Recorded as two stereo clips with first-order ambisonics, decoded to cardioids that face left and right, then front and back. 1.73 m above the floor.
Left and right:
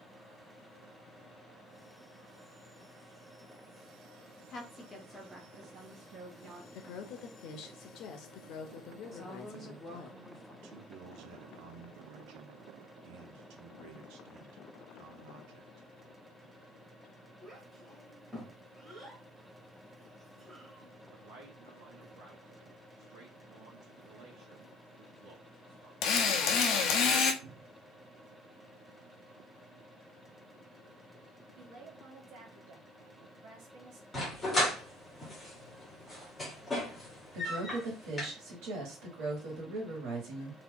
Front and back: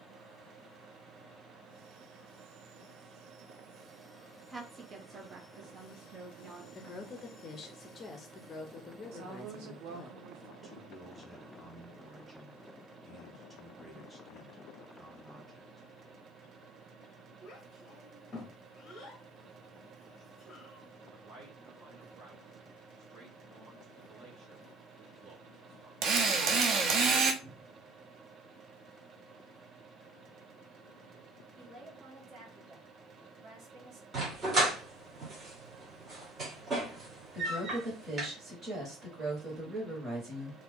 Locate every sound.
4.5 s a woman speaking: 105° left, 0.7 m; by 6.6 s 130° right, 1.2 m
6.7 s a woman speaking: 70° left, 0.6 m
9.1 s a woman speaking: 165° left, 1.4 m
10.6 s a man speaking: 95° right, 0.8 m
17.4 s a child speaking: 15° right, 0.9 m
21.1 s a man speaking: 125° right, 1.0 m
26.0 s a drill: 130° left, 0.6 m
27.4 s a cupboard door: 90° right, 0.6 m
31.6 s a woman speaking: 125° right, 1.4 m
34.1 s a dog barking: 160° left, 1.3 m
37.3 s a woman speaking: 115° right, 1.6 m